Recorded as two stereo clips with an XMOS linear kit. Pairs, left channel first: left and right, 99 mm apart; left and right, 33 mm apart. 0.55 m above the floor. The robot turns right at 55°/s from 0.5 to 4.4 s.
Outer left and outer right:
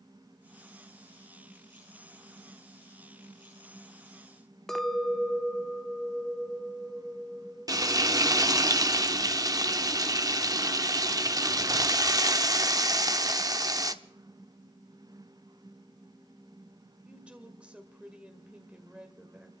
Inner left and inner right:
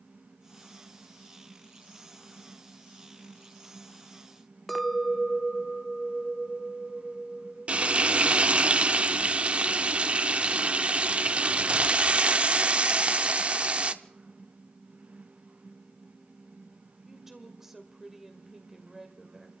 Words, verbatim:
You do look so pretty in pink and red, Rebecca.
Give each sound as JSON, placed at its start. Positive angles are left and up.
{"t": 4.7, "sound": "a clink", "side_deg": 5, "distance_m": 0.6}
{"t": 7.7, "sound": "frying", "side_deg": -40, "distance_m": 0.6}
{"t": 17.1, "sound": "a woman speaking", "side_deg": -10, "distance_m": 1.7}